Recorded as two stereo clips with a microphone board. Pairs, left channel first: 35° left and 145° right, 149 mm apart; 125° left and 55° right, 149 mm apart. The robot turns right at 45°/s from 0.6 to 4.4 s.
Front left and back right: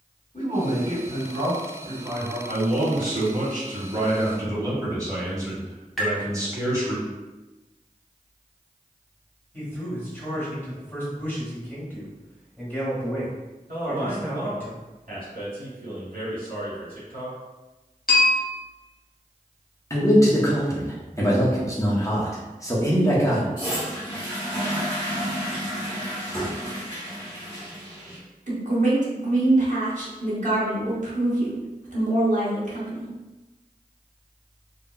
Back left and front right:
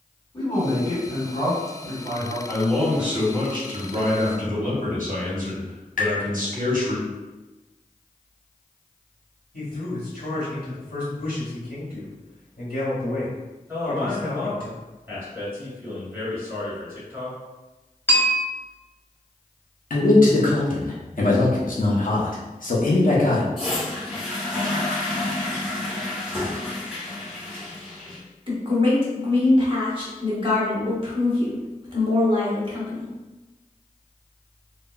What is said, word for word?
We will make it, Miz Roth, replied Huck. I long so much to ride after the leopardess, I answered, but I can scarce re- He threw his charge into the first bushes he came to, and galloped away. Oh, am I Huck? Asked Betsy, feeling very sorry for TikTok. I went to the cauldron, and my luck was not hot, so in I got. The great green patch in the garden will prove you with a more lively company.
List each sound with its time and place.
0.3 s a man speaking: 65° left, 2.0 m; by 2.4 s 140° left, 2.0 m
2.5 s a man speaking: 165° right, 1.0 m; by 7.0 s 75° right, 1.0 m
6.0 s tapping: 125° left, 0.8 m
9.5 s a man speaking: 115° left, 1.7 m
13.7 s a man speaking: 130° right, 2.0 m
18.1 s a bell: 50° left, 0.8 m
19.9 s a man speaking: 105° left, 0.7 m
23.6 s a toilet flushing: 30° left, 1.4 m
28.5 s a woman speaking: 110° right, 1.2 m